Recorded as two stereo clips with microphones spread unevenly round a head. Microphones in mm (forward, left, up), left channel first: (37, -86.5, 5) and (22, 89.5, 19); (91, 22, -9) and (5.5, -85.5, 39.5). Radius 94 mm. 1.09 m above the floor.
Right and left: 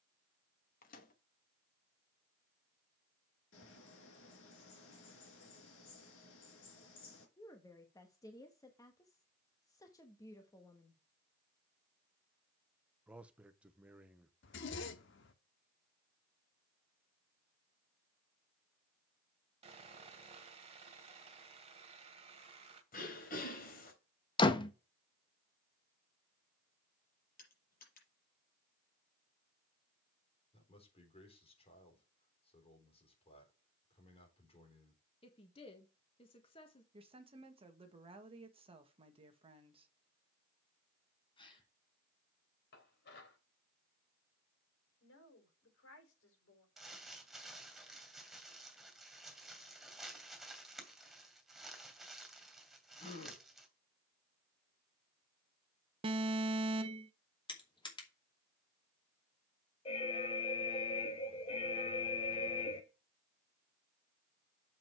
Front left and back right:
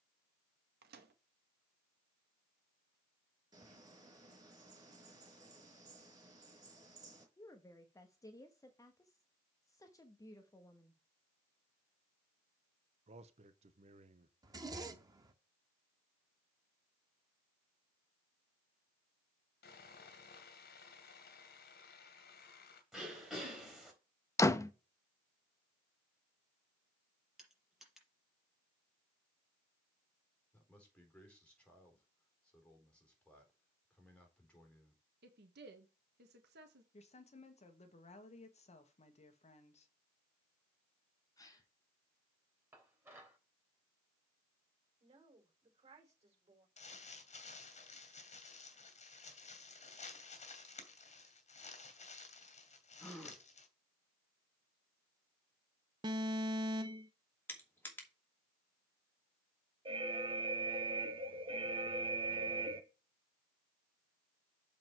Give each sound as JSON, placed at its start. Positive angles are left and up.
{"t": 0.8, "sound": "a microwave", "azimuth_deg": -135, "distance_m": 1.1}
{"t": 3.5, "sound": "a bird", "azimuth_deg": -75, "distance_m": 3.5}
{"t": 7.4, "sound": "a woman speaking", "azimuth_deg": -15, "distance_m": 1.1}
{"t": 13.1, "sound": "a man speaking", "azimuth_deg": 180, "distance_m": 0.7}
{"t": 14.4, "sound": "a zipper", "azimuth_deg": -85, "distance_m": 0.9}
{"t": 19.6, "sound": "sawing", "azimuth_deg": 45, "distance_m": 1.7}
{"t": 22.9, "sound": "throat clearing", "azimuth_deg": -45, "distance_m": 3.5}
{"t": 24.4, "sound": "a door slam", "azimuth_deg": -20, "distance_m": 0.8}
{"t": 27.4, "sound": "crushing", "azimuth_deg": -45, "distance_m": 5.0}
{"t": 30.5, "sound": "a man speaking", "azimuth_deg": -30, "distance_m": 4.0}
{"t": 35.2, "sound": "a woman speaking", "azimuth_deg": -140, "distance_m": 1.4}
{"t": 36.9, "sound": "a woman speaking", "azimuth_deg": 35, "distance_m": 1.6}
{"t": 41.4, "sound": "a gasp", "azimuth_deg": -20, "distance_m": 2.5}
{"t": 42.7, "sound": "dishes clattering", "azimuth_deg": -60, "distance_m": 3.5}
{"t": 45.0, "sound": "a woman speaking", "azimuth_deg": -80, "distance_m": 4.0}
{"t": 46.8, "sound": "crumpling", "azimuth_deg": 5, "distance_m": 2.5}
{"t": 53.0, "sound": "a gasp", "azimuth_deg": -35, "distance_m": 4.0}
{"t": 56.0, "sound": "an alarm", "azimuth_deg": 155, "distance_m": 0.6}
{"t": 57.5, "sound": "crushing", "azimuth_deg": -20, "distance_m": 2.5}
{"t": 59.9, "sound": "an alarm", "azimuth_deg": -70, "distance_m": 1.3}